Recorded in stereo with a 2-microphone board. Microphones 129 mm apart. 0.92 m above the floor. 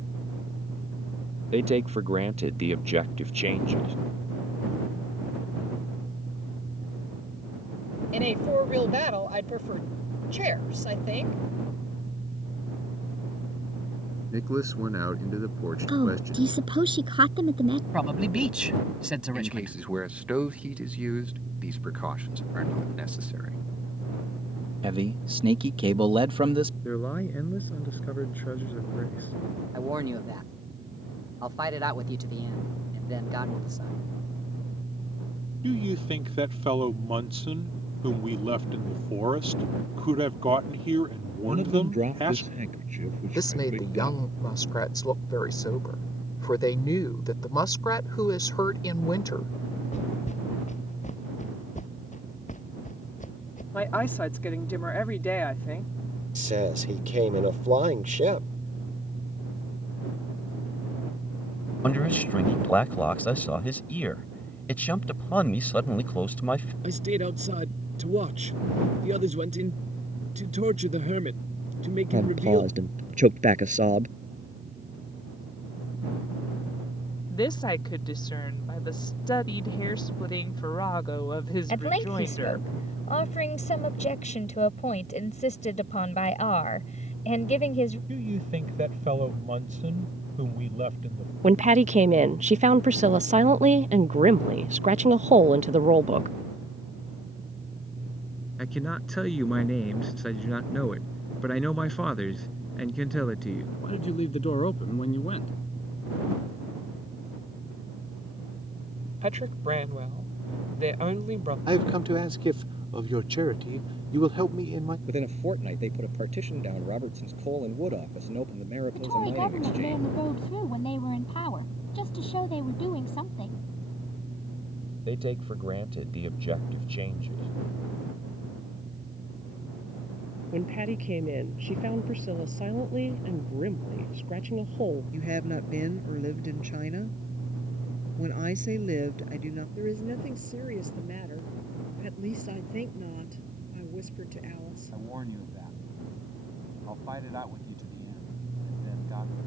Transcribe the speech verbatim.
They take for granted the objective changes. In a four-wheel battle, I'd prefer chairs, I think. Nicholas went out into the porch to oh, question. Do you suppose she caught them at the Met? Probably beach, said Sir Richmond. In cases where a stove heat is used, these precautions are not necessary. Heavy, snaky cable led from this. There lie endless undiscovered treasures of grace. I warn you of that. I'll fight it out with you to the end, and then God will decide. Do you think that fellow Munson, whom we left in the forest, could have gotten here and warned them? them this handkerchief, which this made the young muskrats look very sober, for they knew that the muskrat who is hurt in winter. My eyesight's getting dimmer every day, I think. Says he came in a flying ship. Under his stringy black locks, I saw his ear. It jumped upon me suddenly close to my f- I stayed outside to watch. The others went in to torture the hermit, to make him reveal... paused and choked back a sob. This I could discern by the studied hair-splitting farrago of his At rejoinder. At length he spoke, offering some objection to a point insisted upon by R, and giving his... Do you think that fellow Munson, whom we left in the... When Patty came in, she found Priscilla silently and grimly scratching a hole into the roll book. I cannot tell you my name since I do not know it, but I know my father's and can tell it to you. Why did you leave the door open when you went? Patrick Branwell, their only brother. I have come to ask if, of your charity, you will help me in my... Within a fortnight, they put a partition down Robertson's coal and wood office and opened the Mariposa Mining Exchange. The Tory government ran the road through when they were in power, just to show they were doing something. They take for granted the objective changes. When Patty came in, she found Priscilla silently and grimly scratching a hole. You have not been or lived in China? When I say lived, I do not... There is nothing serious the matter. At least I think not, I whispered to Alice. I warn you of that. I'll fight it out with you to the end, and then God will...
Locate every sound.
1.5 s a man speaking: 55° right (ahead or behind)
8.1 s a woman speaking: 75° right (ahead or behind)
14.3 s a man speaking: 25° right (ahead or behind)
15.9 s a woman speaking: 40° right (ahead or behind)
17.9 s a man speaking: 5° right (ahead or behind)
19.3 s a man speaking: 10° right (ahead or behind)
24.8 s a man speaking: 40° right (ahead or behind)
26.8 s a man speaking: 15° left (ahead or behind)
29.7 s a man speaking: 30° right (ahead or behind)
35.6 s a man speaking: 45° right (ahead or behind)
41.4 s a man speaking: 70° right (ahead or behind)
43.4 s a woman speaking: 30° left (ahead or behind)
49.9 s footsteps: 60° left (ahead or behind); by 53.6 s 75° left (ahead or behind)
53.7 s a woman speaking: 15° left (ahead or behind)
56.4 s a man speaking: 75° right (ahead or behind)
61.8 s a man speaking: 10° left (ahead or behind)
66.8 s a man speaking: 60° right (ahead or behind)
72.1 s a man speaking: 75° right (ahead or behind)
77.3 s a woman speaking: 35° left (ahead or behind)
81.7 s a woman speaking: 65° left (ahead or behind)
88.1 s a man speaking: 80° right
91.4 s a woman speaking: 65° right (ahead or behind)
98.6 s a man speaking: centre (ahead or behind)
103.8 s a man speaking: 55° left (ahead or behind)
109.2 s a woman speaking: 65° right (ahead or behind)
111.7 s a man speaking: 45° right (ahead or behind)
115.1 s a man speaking: 60° right (ahead or behind)
119.0 s a woman speaking: 45° left (ahead or behind)
125.1 s a man speaking: 45° right (ahead or behind)
130.5 s a woman speaking: 75° right (ahead or behind)
135.1 s a woman speaking: 90° right
139.8 s a woman speaking: 85° right
144.9 s a man speaking: 30° right (ahead or behind)